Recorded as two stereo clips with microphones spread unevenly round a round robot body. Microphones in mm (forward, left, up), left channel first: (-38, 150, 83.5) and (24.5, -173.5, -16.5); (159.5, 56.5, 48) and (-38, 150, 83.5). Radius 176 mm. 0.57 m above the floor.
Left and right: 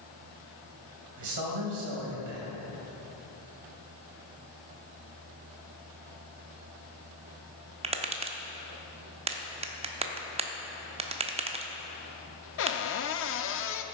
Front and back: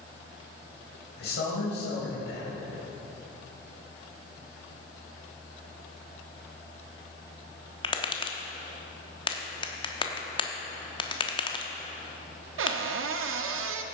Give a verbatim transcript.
I saw him selling a pen.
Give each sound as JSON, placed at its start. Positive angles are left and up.
{"t": 1.2, "sound": "a man speaking", "azimuth_deg": -65, "distance_m": 3.0}
{"t": 7.8, "sound": "tapping", "azimuth_deg": -60, "distance_m": 1.1}
{"t": 12.6, "sound": "a cupboard door", "azimuth_deg": 160, "distance_m": 0.7}